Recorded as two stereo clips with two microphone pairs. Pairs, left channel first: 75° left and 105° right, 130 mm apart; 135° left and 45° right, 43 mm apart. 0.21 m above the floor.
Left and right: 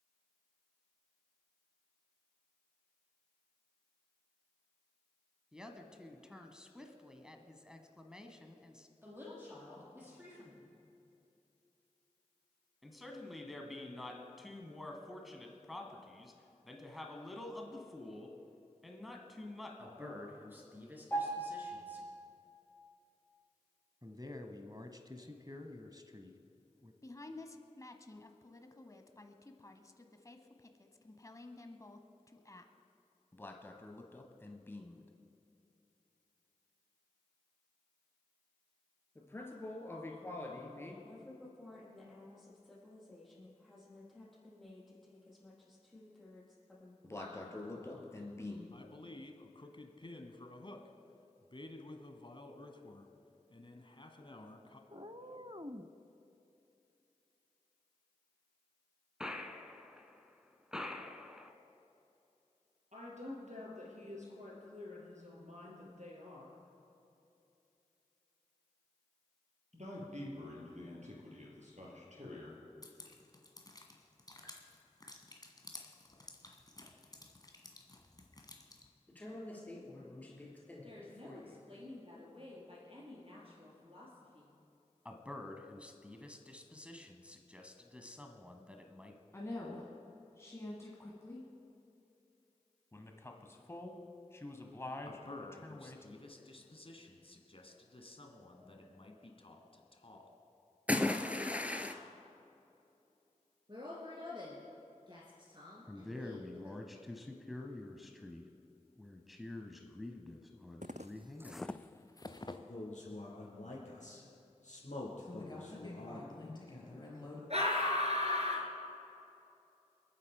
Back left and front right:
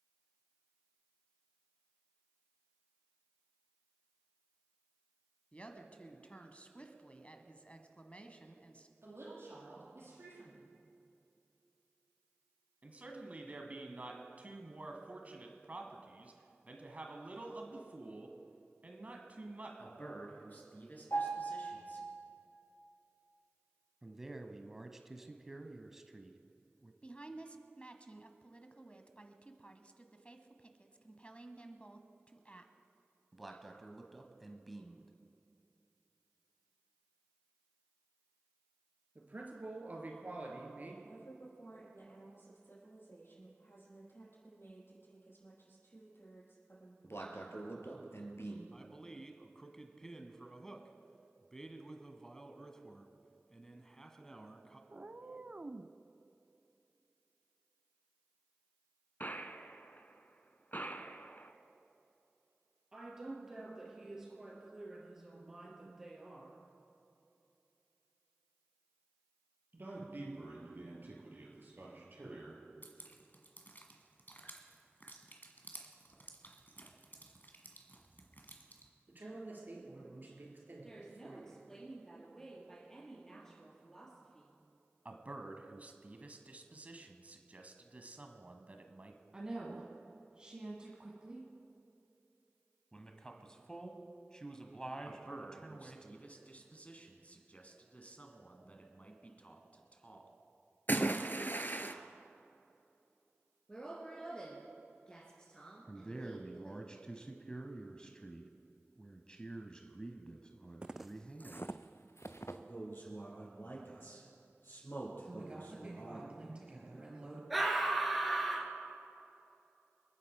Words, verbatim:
The other two turned swiftly at his exclamation, and the little child is free from you. And certainly there be not two more fortunate properties than to have a little of the fool, and not too much. A bird whose thievish dispositions. From there we marched to Superior Street. Behind this matching of political wits by the two parties stood the faithful pickets, compelling them both to act. The Black Doctor looked up and beamed. The principle of equality being... Ever before in the annals of civilization has an attempt been made to take as much as two-thirds of a... The Black Doctor looked up and beamed. I believe a crooked pin for a hook, baited with a vile earthworm, and in half an hour... Co- I don't doubt that he is quite clear in his own mind that they are. To dive deeper into the antiquity of the Scottish Terrier, the term of the state order should be extended. There is no explaining that away by any natural philosophy. A bird whose thievish disposition suggested to someone that it might... I know, she answered quickly. When the cup was full, she was obliged to turn away to this disposition suggested to someone that it might be taught to talk. We're over eleven, gasps Tom. From there we marched to Superior Street, where cheers greeted us on every hand. Those who are unlike us smoked. We got the big bundling together and loaded.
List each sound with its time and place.
5.5 s a woman speaking: 175° left, 1.4 m
9.0 s a woman speaking: 30° right, 7 m
12.8 s a man speaking: 15° right, 1.8 m
19.8 s a man speaking: straight behind, 3.5 m
21.1 s a piano: 150° left, 6.5 m
24.0 s a man speaking: 120° right, 1.1 m
27.0 s a woman speaking: 105° left, 1.1 m
33.3 s a man speaking: 50° left, 1.1 m
39.1 s a man speaking: 5° left, 3 m
41.0 s a woman speaking: 165° left, 6.5 m
47.0 s a man speaking: 145° left, 3.5 m
48.7 s a man speaking: 60° left, 1.6 m
54.9 s a cat meowing: 90° right, 0.5 m
59.2 s a gunshot: 170° left, 1.0 m
62.9 s a woman speaking: 125° right, 4.5 m
69.7 s a man speaking: 85° right, 4.5 m
72.8 s dripping: 120° left, 1.7 m
79.1 s a man speaking: 5° right, 5 m
80.8 s a woman speaking: 145° right, 5 m
85.0 s a man speaking: 30° right, 1.4 m
89.3 s a woman speaking: 15° left, 1.8 m
92.9 s a man speaking: 95° left, 1.6 m
95.0 s a man speaking: 90° left, 2 m
100.9 s a splash: 175° left, 1.0 m
103.7 s a woman speaking: 155° right, 2.5 m
105.9 s a man speaking: 165° left, 1.0 m
110.8 s footsteps: 110° right, 0.7 m; by 112.6 s 130° left, 1.5 m
112.7 s a man speaking: 95° left, 5.5 m
115.2 s a woman speaking: 20° left, 4.5 m
117.5 s a scream: 135° right, 3 m